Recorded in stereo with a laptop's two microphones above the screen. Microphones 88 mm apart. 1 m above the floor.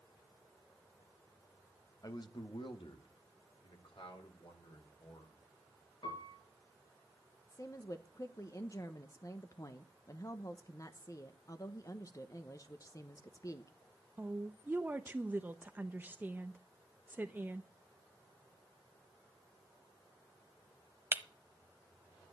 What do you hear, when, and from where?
2.0 s a man speaking: 45° left (ahead or behind), 1.1 m; by 5.4 s 85° left, 5 m
6.0 s a piano: 75° left (ahead or behind), 3.5 m
7.5 s a woman speaking: 40° left (ahead or behind), 0.9 m
14.2 s a woman speaking: 20° right (ahead or behind), 0.5 m
21.1 s breaking glass: 25° right (ahead or behind), 0.9 m